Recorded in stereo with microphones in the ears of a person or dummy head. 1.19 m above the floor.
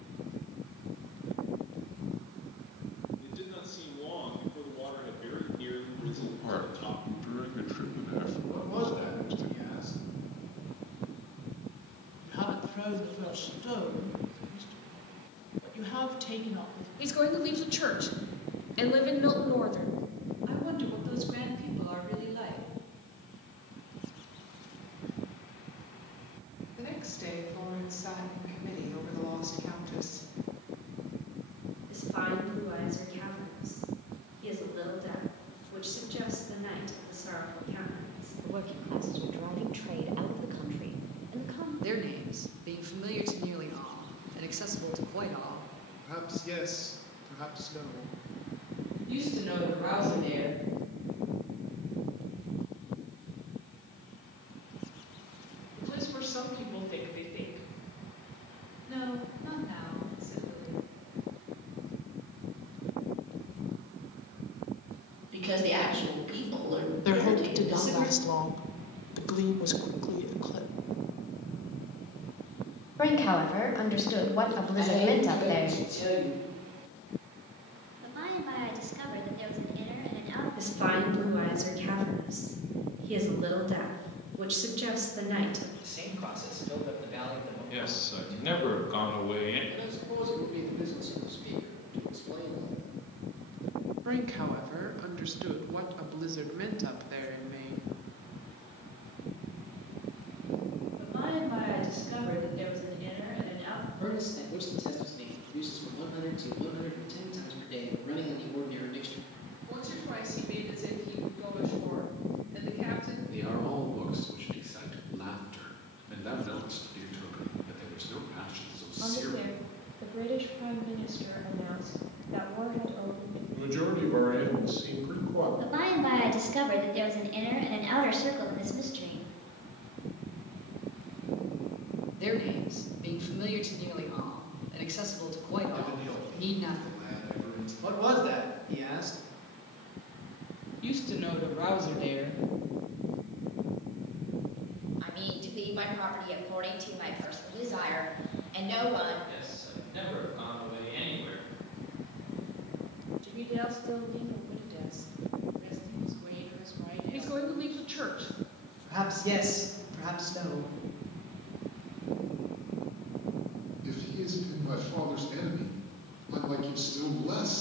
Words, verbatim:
It did not seem long before the water had very nearly risen to the top. Very good trip and a half. What was that? he asked. You haven't thrown the first stone, said Mister Poppy, but you have taken up with... He's going to leave the church and live in Milton Northern. I wonder what those grand people are really like. The next day, Florence sat in committee over the lost countess. His fine blue eyes are cavernous. He has a little depth, which suggests the knight of the sorrowful countenance. The working classes were driving trade out of the country, and the com- Their names, being familiar to nearly all, and accessible to quite all. Perhaps yes, perhaps no. Used to know the Rousenaire. The place where some people think they think. No, not now, said William. Because the actual people are... Their hope did not last long. The gleam was quickly eclipsed. Frank, however, understood what a blizzard meant up there. But by and by I discovered that there was an inner and an outer... His fine blue eyes are cavernous. He has a little depth, which suggests the night of... The same process filled up the valley of the Mohawk. Yes, I've never gone away. And I suppose it would be the business of the speaker to explain all that. Frank, however, understood what a blizzard meant up there in Maine. But by and by I discovered that there was an inner and an outer... Furnace at which the test was made produces from one hundred to one hundred ten times per day, running in the ordinary mixture. Once or twice he made as if he would go ashore, and the captain... They are all books which excite laughter, and thou knowest, dear Toby, that there is no passion so serious. On the fifth, the British Prime Minister announced that war had opened... The majority of our animals seem pretty quiet. But by and by I discovered that there was an inner and an outer circle in this mystery. Their names, being familiar to nearly all, and accessible to quite all, need not... What was that? he asked. Used to know the Rousenaire. I mean to leave my property according to my personal desire, and no one... Yes, I've never gone away anywhere. Jimmy Dale still leaned over the desk, resting his weight on his right hand. He's going to leave the church. Perhaps yes, perhaps no. If he has been my father's enemy, I like him still less.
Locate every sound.
3.2 s a man speaking: 35° left (ahead or behind), 2 m
6.0 s a man speaking: 65° left (ahead or behind), 0.8 m
8.5 s a man speaking: 10° left (ahead or behind), 1.9 m
12.2 s a woman speaking: 45° left (ahead or behind), 1.1 m
17.0 s a woman speaking: 60° left (ahead or behind), 0.8 m
20.5 s a woman speaking: 45° right (ahead or behind), 1.2 m
26.8 s a woman speaking: 10° left (ahead or behind), 1.5 m
31.9 s a woman speaking: 40° right (ahead or behind), 2 m
38.4 s a woman speaking: 35° right (ahead or behind), 0.5 m
41.8 s a man speaking: 60° right (ahead or behind), 0.6 m
46.0 s a man speaking: centre (ahead or behind), 0.6 m
49.1 s a woman speaking: 80° right, 2 m
55.8 s a woman speaking: 10° left (ahead or behind), 1.7 m
58.9 s a woman speaking: 20° right (ahead or behind), 2.5 m
65.3 s a woman speaking: 40° right (ahead or behind), 2 m
67.0 s a woman speaking: 85° left, 0.5 m
73.0 s a woman speaking: 15° left (ahead or behind), 0.8 m
74.8 s a man speaking: 10° left (ahead or behind), 1.4 m
78.0 s a woman speaking: 55° right (ahead or behind), 0.9 m
80.6 s a woman speaking: 40° right (ahead or behind), 1.3 m
85.8 s a man speaking: 10° right (ahead or behind), 2.5 m
87.7 s a man speaking: 50° left (ahead or behind), 1.2 m
89.7 s a man speaking: 40° right (ahead or behind), 2.5 m
94.0 s a woman speaking: 65° right (ahead or behind), 0.6 m
101.0 s a woman speaking: 35° right (ahead or behind), 3 m
103.8 s a man speaking: 30° left (ahead or behind), 2 m
109.7 s a woman speaking: 15° right (ahead or behind), 3 m
113.3 s a man speaking: 10° right (ahead or behind), 2.5 m
119.0 s a woman speaking: 30° right (ahead or behind), 0.6 m
123.5 s a man speaking: 70° right (ahead or behind), 1.6 m
125.6 s a woman speaking: 45° right (ahead or behind), 1.3 m
132.2 s a man speaking: 35° left (ahead or behind), 1.2 m
135.7 s a man speaking: 75° right (ahead or behind), 3 m
137.8 s a man speaking: 60° right (ahead or behind), 1.4 m
140.8 s a woman speaking: 30° left (ahead or behind), 0.6 m
145.0 s a woman speaking: 35° right (ahead or behind), 1.4 m
149.2 s a man speaking: 60° right (ahead or behind), 2.5 m
153.2 s a woman speaking: 65° right (ahead or behind), 1.3 m
157.1 s a woman speaking: 5° right (ahead or behind), 0.7 m
158.8 s a man speaking: 25° right (ahead or behind), 1.5 m
163.8 s a man speaking: 35° right (ahead or behind), 2.5 m